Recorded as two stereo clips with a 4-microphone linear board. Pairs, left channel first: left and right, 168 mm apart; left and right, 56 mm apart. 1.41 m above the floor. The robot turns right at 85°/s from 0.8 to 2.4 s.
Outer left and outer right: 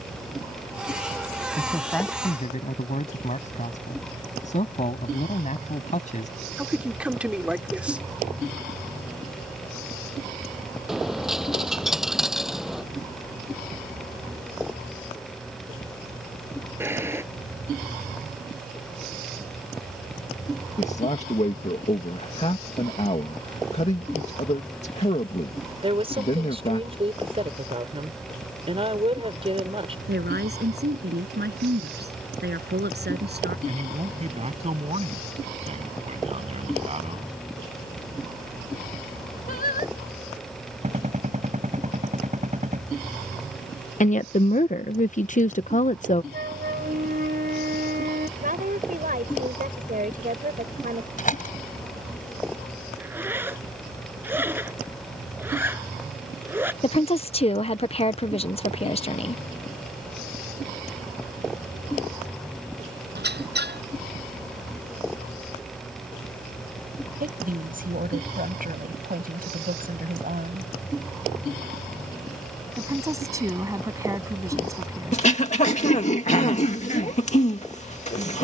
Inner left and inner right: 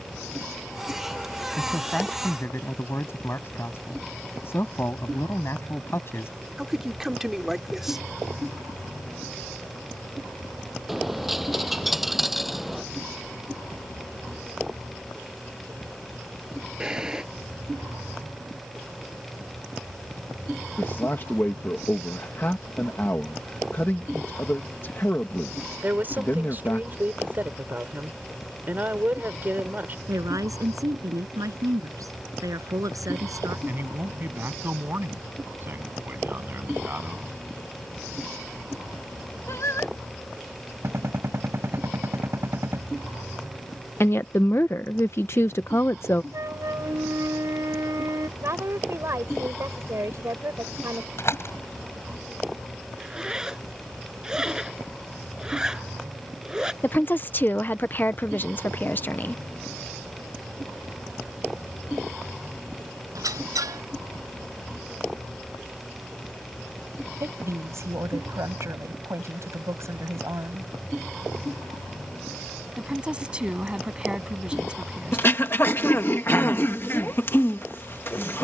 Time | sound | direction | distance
1.6 | a man speaking | 25° right | ?
6.6 | a man speaking | 5° right (ahead or behind) | ?
10.9 | a dropped coin | 5° right (ahead or behind) | ?
16.8 | a drawer | 15° right (ahead or behind) | ?
20.8 | a man speaking | 40° left (ahead or behind) | ?
25.8 | a woman speaking | 35° right (ahead or behind) | ?
30.1 | a woman speaking | 80° right | ?
33.7 | a man speaking | 40° right (ahead or behind) | ?
39.5 | singing | 55° left (ahead or behind) | ?
40.8 | a gunshot | 45° right (ahead or behind) | ?
44.0 | a woman speaking | 50° left (ahead or behind) | ?
46.3 | a flute | 75° right (ahead or behind) | ?
48.4 | a woman speaking | 55° right (ahead or behind) | ?
51.2 | a door slam | 50° left (ahead or behind) | ?
53.0 | a zipper | 10° right (ahead or behind) | ?
56.8 | a woman speaking | 35° left (ahead or behind) | ?
63.1 | a squeak | 80° right | ?
67.2 | a woman speaking | 55° right (ahead or behind) | ?
72.8 | a woman speaking | 20° right (ahead or behind) | ?
75.1 | throat clearing | 45° left (ahead or behind) | ?